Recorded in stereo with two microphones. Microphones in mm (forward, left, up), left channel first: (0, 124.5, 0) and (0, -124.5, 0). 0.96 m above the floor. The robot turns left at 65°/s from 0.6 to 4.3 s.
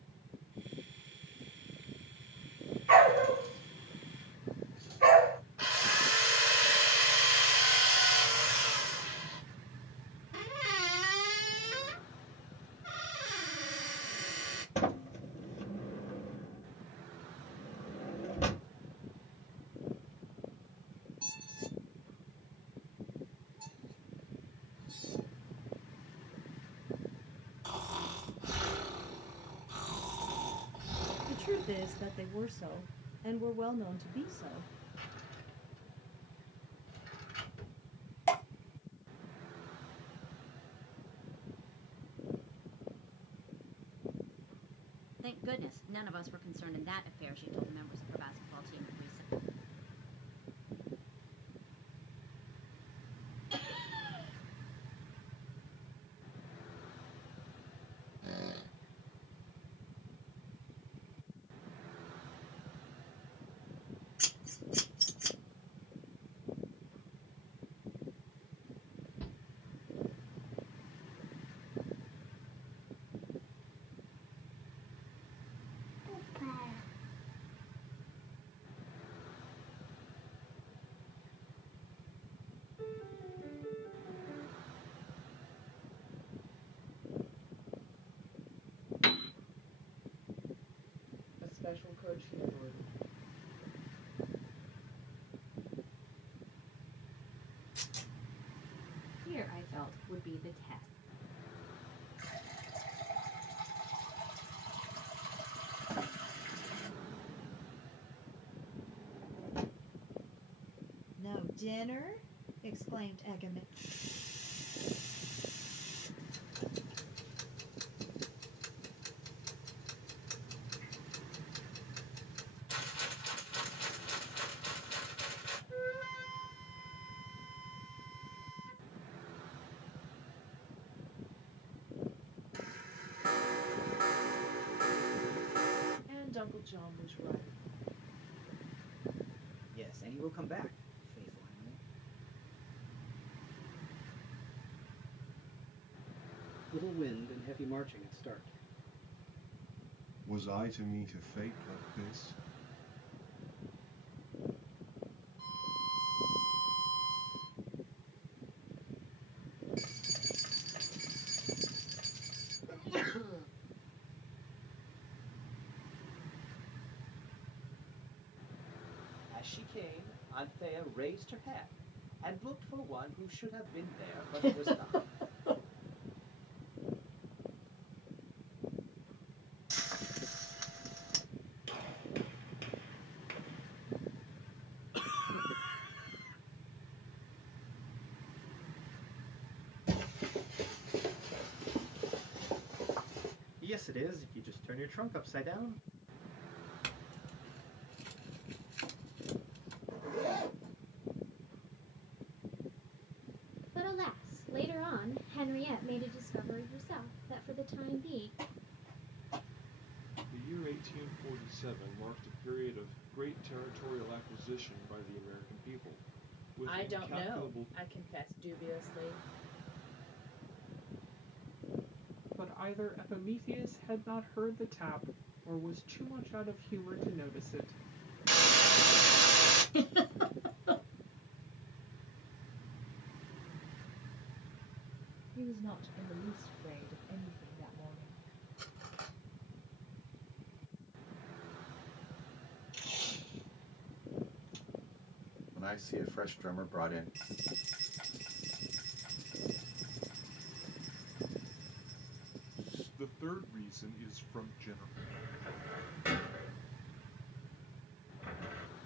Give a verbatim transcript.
The truth is that they were so, and were well known to be so. Thank goodness, none of us were concerned in that affair, she told the members of her basketball team at recess. A special coach he had ordered. Here, I felt, would be the test. No dinner? Exclaimed Agamemnon. And Uncle John was right. Yes, and he will come back, faithful animal. Little wind and heavy marching at start. Was I to meet a fate like this? As she came, Anthea raised her head and looked for one who should have been there, but was not. Yes, it is, if you just turn your trunk upside down. But alas, later on, Henriette made a discovery herself that for the time being... The year eighteen forty-seven marked a period of great territorial acquisition by the American people. With I don't incalculable... know, I confess dubiously. But either Epimetheus had not heard the tap, or was too much out of humor to notice it. He was not in the least afraid of anything that morning. When I see a fresh drummer brought in, the third reason is from general.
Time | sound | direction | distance
2.9 | a dog barking | 30° right (ahead or behind) | 0.8 m
5.6 | a drill | 10° right (ahead or behind) | 1.9 m
10.3 | a squeak | 50° right (ahead or behind) | 0.8 m
14.8 | a sliding door | 30° left (ahead or behind) | 0.6 m
21.2 | a squeak | 20° right (ahead or behind) | 0.5 m
27.6 | snoring | 15° right (ahead or behind) | 2 m
31.3 | a woman speaking | 30° right (ahead or behind) | 0.6 m
35.0 | a drawer | 55° left (ahead or behind) | 0.9 m
38.3 | dripping | 10° left (ahead or behind) | 0.6 m
45.2 | a woman speaking | 70° right (ahead or behind) | 0.5 m
49.3 | a thud | 50° left (ahead or behind) | 0.7 m
53.5 | laughter | 20° right (ahead or behind) | 0.8 m
58.2 | a squeak | 65° right (ahead or behind) | 0.7 m
64.2 | scissors | 10° right (ahead or behind) | 1.2 m
69.2 | a shout | 10° left (ahead or behind) | 1.7 m
76.0 | a child speaking | 5° right (ahead or behind) | 0.7 m
82.8 | a piano | 10° left (ahead or behind) | 1.5 m
89.0 | a piano | 55° left (ahead or behind) | 0.5 m
91.4 | a woman speaking | 15° right (ahead or behind) | 2 m
97.8 | tearing paper | 45° left (ahead or behind) | 1.0 m
99.2 | a woman speaking | 20° left (ahead or behind) | 2 m
102.2 | a running tap | 40° left (ahead or behind) | 1.2 m
105.9 | a sliding door | 10° right (ahead or behind) | 0.6 m
111.2 | a woman speaking | 30° left (ahead or behind) | 0.5 m
113.7 | a running tap | 30° left (ahead or behind) | 0.6 m
116.2 | ticking | 15° left (ahead or behind) | 1.8 m
122.7 | a rattle | 20° left (ahead or behind) | 1.6 m
125.7 | a flute | centre (ahead or behind) | 0.9 m
132.5 | a chime | 35° right (ahead or behind) | 1.0 m
136.1 | a woman speaking | 25° right (ahead or behind) | 1.1 m
139.7 | a man speaking | centre (ahead or behind) | 1.0 m
146.7 | a man speaking | 30° left (ahead or behind) | 1.6 m
150.3 | a man speaking | 50° right (ahead or behind) | 1.1 m
155.4 | a violin | 20° right (ahead or behind) | 1.8 m
159.8 | keys jangling | 30° right (ahead or behind) | 0.5 m
162.7 | a sneeze | centre (ahead or behind) | 0.8 m
169.3 | a man speaking | 20° right (ahead or behind) | 1.1 m
174.3 | a giggle | 15° left (ahead or behind) | 1.6 m
179.7 | frying | 15° right (ahead or behind) | 1.3 m
181.7 | a gunshot | 45° right (ahead or behind) | 1.0 m
184.9 | a cough | 70° left (ahead or behind) | 0.6 m
189.9 | running footsteps | 40° right (ahead or behind) | 1.3 m
193.6 | a man speaking | 55° right (ahead or behind) | 1.1 m
196.8 | a clink | 80° right | 0.9 m
199.9 | a zipper | 20° right (ahead or behind) | 2 m
203.8 | a woman speaking | 25° right (ahead or behind) | 1.6 m
208.4 | footsteps | 10° right (ahead or behind) | 1.2 m
210.3 | a man speaking | 30° right (ahead or behind) | 0.6 m
216.7 | a woman speaking | 20° left (ahead or behind) | 1.5 m
222.4 | a woman speaking | 10° right (ahead or behind) | 0.9 m
228.3 | a hiss | 80° right | 0.8 m
229.7 | a giggle | 80° left | 0.7 m
235.3 | a woman speaking | 30° right (ahead or behind) | 1.5 m
238.6 | cutlery clinking | 80° right | 0.8 m
242.7 | tape being pulled | 15° left (ahead or behind) | 1.6 m
245.6 | a man speaking | 15° left (ahead or behind) | 0.9 m
247.2 | keys jangling | 5° right (ahead or behind) | 1.2 m
253.0 | a man speaking | 10° left (ahead or behind) | 0.6 m
255.0 | a cupboard door | 10° right (ahead or behind) | 1.3 m